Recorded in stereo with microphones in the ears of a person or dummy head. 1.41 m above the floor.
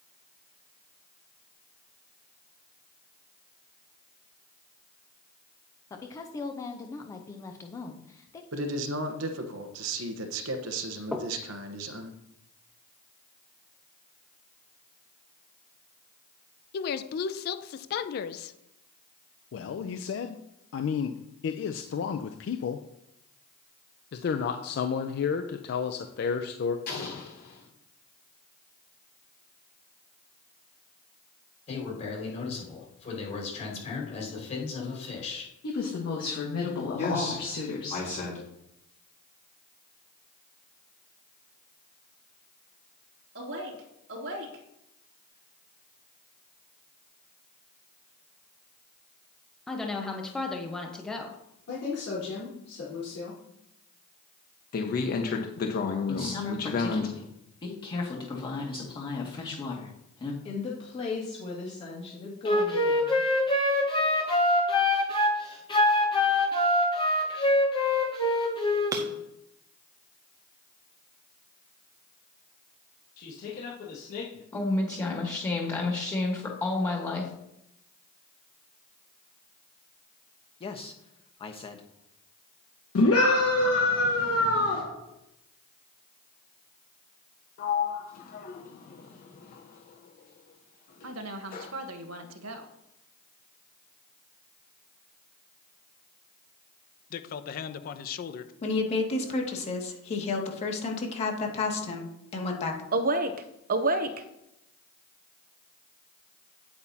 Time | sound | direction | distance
5.9 | a woman speaking | 20° left (ahead or behind) | 0.8 m
8.5 | a man speaking | 80° right | 1.2 m
11.1 | knocking | centre (ahead or behind) | 0.9 m
16.7 | a woman speaking | 55° left (ahead or behind) | 0.6 m
19.5 | a man speaking | 70° left (ahead or behind) | 0.6 m
24.1 | a man speaking | 60° left (ahead or behind) | 0.7 m
26.9 | an explosion | 45° left (ahead or behind) | 1.3 m
31.7 | a man speaking | 40° left (ahead or behind) | 5.5 m
35.6 | a woman speaking | 70° left (ahead or behind) | 1.8 m
37.0 | a man speaking | 45° left (ahead or behind) | 3.5 m
43.4 | a woman speaking | 70° right (ahead or behind) | 3 m
49.7 | a woman speaking | 5° left (ahead or behind) | 1.0 m
51.7 | a woman speaking | 90° left | 4 m
54.7 | a man speaking | 50° left (ahead or behind) | 1.2 m
56.1 | a man speaking | 30° left (ahead or behind) | 2 m
60.5 | a woman speaking | 35° left (ahead or behind) | 2.5 m
62.5 | a flute | 25° left (ahead or behind) | 1.0 m
68.9 | breaking glass | 15° right (ahead or behind) | 0.6 m
73.2 | a man speaking | 50° left (ahead or behind) | 2 m
74.5 | a woman speaking | 20° left (ahead or behind) | 2.5 m
80.6 | a man speaking | 30° left (ahead or behind) | 1.2 m
83.0 | a scream | 80° left | 1.3 m
87.6 | a sliding door | 50° left (ahead or behind) | 0.9 m
91.0 | a woman speaking | 80° right | 1.2 m
97.1 | a man speaking | 50° left (ahead or behind) | 0.8 m
98.6 | a woman speaking | 40° left (ahead or behind) | 2 m
102.9 | a woman speaking | 50° right (ahead or behind) | 0.7 m